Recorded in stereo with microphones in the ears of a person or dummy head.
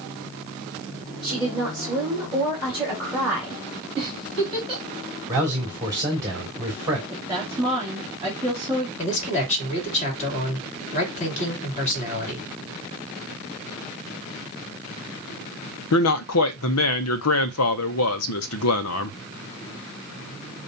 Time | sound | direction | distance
1.2 | a woman speaking | 10° right (ahead or behind) | 2 m
4.0 | a giggle | 30° right (ahead or behind) | 3 m
5.3 | a man speaking | 25° right (ahead or behind) | 3.5 m
7.1 | a woman speaking | 15° right (ahead or behind) | 1.9 m
9.0 | a man speaking | 35° left (ahead or behind) | 2.5 m
15.9 | a man speaking | 75° left (ahead or behind) | 0.6 m